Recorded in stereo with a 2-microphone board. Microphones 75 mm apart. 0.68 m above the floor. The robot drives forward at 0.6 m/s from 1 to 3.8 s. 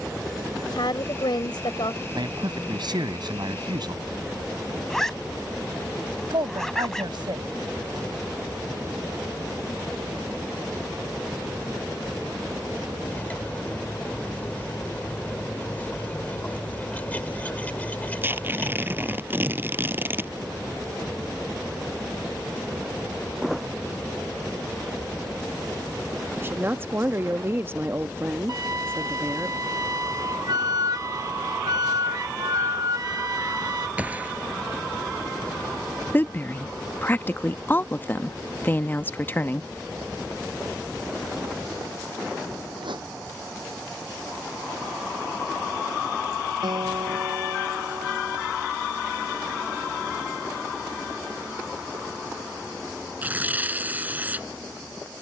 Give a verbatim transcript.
How did the brain slip off? I am perfectly serious in my refusal. Hold on, I just said. You should not squander your leaves, my old friend, said the bear. Foodberry. Practically all of them, they announced, returning.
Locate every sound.
0.7 s a woman speaking: 75° left (ahead or behind)
2.1 s a man speaking: 70° right (ahead or behind); by 4.0 s 65° right (ahead or behind)
4.9 s a zipper: 5° left (ahead or behind)
6.3 s a woman speaking: 80° right
13.0 s cutlery clinking: 20° left (ahead or behind)
18.2 s tearing paper: 25° right (ahead or behind)
23.4 s a thud: centre (ahead or behind)
26.4 s a woman speaking: 30° right (ahead or behind)
28.5 s a flute: 55° right (ahead or behind)
34.0 s a gunshot: 20° right (ahead or behind)
36.1 s a woman speaking: 25° left (ahead or behind)
42.8 s a whoosh: 85° right
46.6 s a guitar: 70° right (ahead or behind)
53.2 s tearing paper: 20° right (ahead or behind)